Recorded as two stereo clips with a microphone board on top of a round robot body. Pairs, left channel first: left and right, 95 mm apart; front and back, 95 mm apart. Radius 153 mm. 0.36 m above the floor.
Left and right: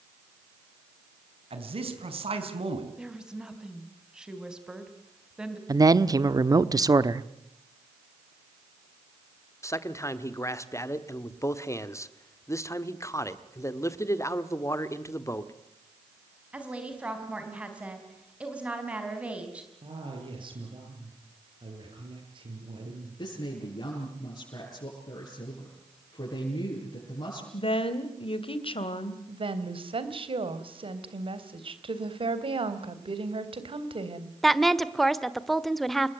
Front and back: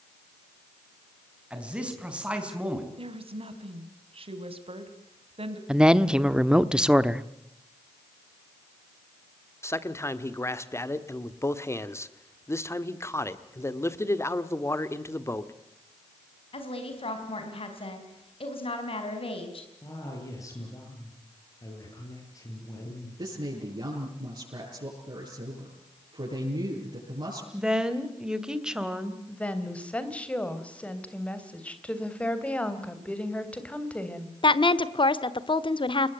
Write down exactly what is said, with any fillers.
At this precise moment, "There was nothing," she whispered. Then, and then came a remote disorder. Second time he grasped at it, and with both hands. This time he caught it, and then lifted it out of the water into the boat. As Lady Throckmorton had said, it was not a matter of age. Ah, yes, madame. I recollect him well. This made the young muskrats look very sober, for they knew that the musk... Then Yuki-chan, then Lucentio, sent a message to the fair Bianca bidding her to come to him. That meant, of course, that the Fultons would have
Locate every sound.
1.5 s a man speaking: 100° right, 4.5 m
3.0 s a woman speaking: 175° right, 3.5 m
5.7 s a man speaking: 105° right, 1.3 m
9.6 s a man speaking: 45° left, 1.9 m
16.5 s a woman speaking: 15° right, 4.5 m
19.8 s a woman speaking: 55° right, 9.5 m
23.2 s a woman speaking: 135° left, 8.5 m
27.5 s a woman speaking: 95° left, 3 m
29.3 s a woman speaking: 75° right, 3.5 m
34.4 s a woman speaking: straight ahead, 1.6 m